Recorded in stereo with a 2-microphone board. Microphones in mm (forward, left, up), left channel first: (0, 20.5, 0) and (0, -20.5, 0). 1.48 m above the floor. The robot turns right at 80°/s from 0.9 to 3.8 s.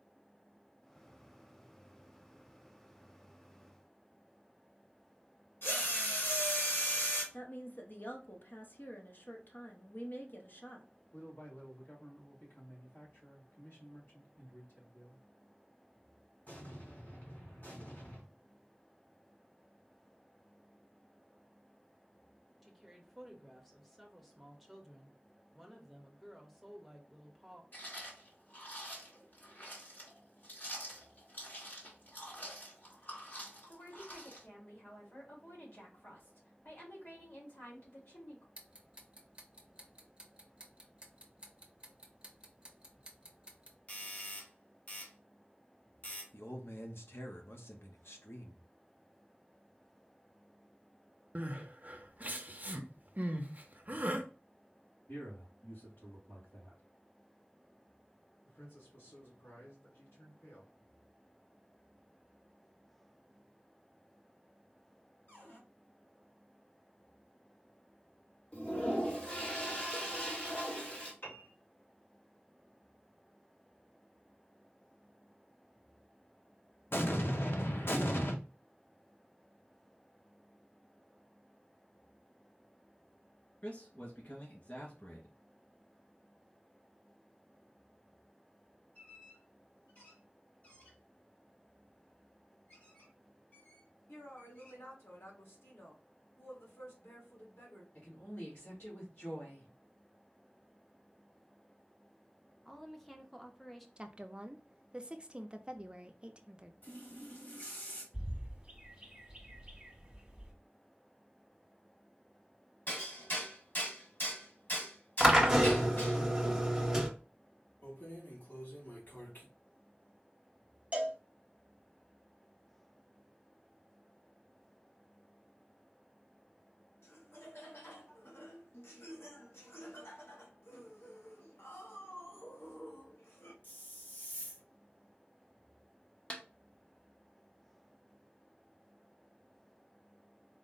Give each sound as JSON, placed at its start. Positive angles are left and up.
{"t": 5.6, "sound": "a drill", "side_deg": 60, "distance_m": 1.2}
{"t": 7.3, "sound": "a woman speaking", "side_deg": 50, "distance_m": 0.8}
{"t": 11.1, "sound": "a man speaking", "side_deg": 80, "distance_m": 2.5}
{"t": 16.5, "sound": "an explosion", "side_deg": 50, "distance_m": 2.0}
{"t": 22.6, "sound": "a woman speaking", "side_deg": 0, "distance_m": 0.9}
{"t": 27.7, "sound": "chewing", "side_deg": 50, "distance_m": 1.4}
{"t": 33.7, "sound": "a woman speaking", "side_deg": 70, "distance_m": 2.0}
{"t": 38.6, "sound": "ticking", "side_deg": -25, "distance_m": 0.7}
{"t": 43.9, "sound": "a doorbell", "side_deg": 40, "distance_m": 1.0}
{"t": 46.3, "sound": "a man speaking", "side_deg": 75, "distance_m": 0.7}
{"t": 51.4, "sound": "crying", "side_deg": -40, "distance_m": 0.5}
{"t": 55.1, "sound": "a man speaking", "side_deg": 55, "distance_m": 2.5}
{"t": 58.5, "sound": "a man speaking", "side_deg": 80, "distance_m": 1.5}
{"t": 65.3, "sound": "a cupboard door", "side_deg": 65, "distance_m": 2.5}
{"t": 68.5, "sound": "a toilet flushing", "side_deg": 30, "distance_m": 1.2}
{"t": 71.2, "sound": "a piano", "side_deg": 65, "distance_m": 3.0}
{"t": 76.9, "sound": "an explosion", "side_deg": 60, "distance_m": 0.6}
{"t": 83.6, "sound": "a man speaking", "side_deg": 45, "distance_m": 1.7}
{"t": 89.0, "sound": "a squeak", "side_deg": 35, "distance_m": 1.6}
{"t": 94.1, "sound": "a woman speaking", "side_deg": 85, "distance_m": 1.5}
{"t": 98.0, "sound": "a woman speaking", "side_deg": 80, "distance_m": 2.0}
{"t": 102.7, "sound": "a woman speaking", "side_deg": 5, "distance_m": 0.7}
{"t": 104.0, "sound": "a woman speaking", "side_deg": -25, "distance_m": 0.5}
{"t": 106.8, "sound": "a running tap", "side_deg": 50, "distance_m": 1.4}
{"t": 108.1, "sound": "a bird", "side_deg": -20, "distance_m": 1.0}
{"t": 112.9, "sound": "hammering", "side_deg": 55, "distance_m": 2.0}
{"t": 115.2, "sound": "a drill", "side_deg": -5, "distance_m": 0.9}
{"t": 117.8, "sound": "keys jangling", "side_deg": 55, "distance_m": 2.5}
{"t": 120.9, "sound": "a cowbell", "side_deg": -30, "distance_m": 1.2}
{"t": 127.0, "sound": "laughter", "side_deg": 80, "distance_m": 0.9}
{"t": 133.6, "sound": "a hiss", "side_deg": 50, "distance_m": 0.9}
{"t": 136.3, "sound": "a snare drum", "side_deg": 30, "distance_m": 0.8}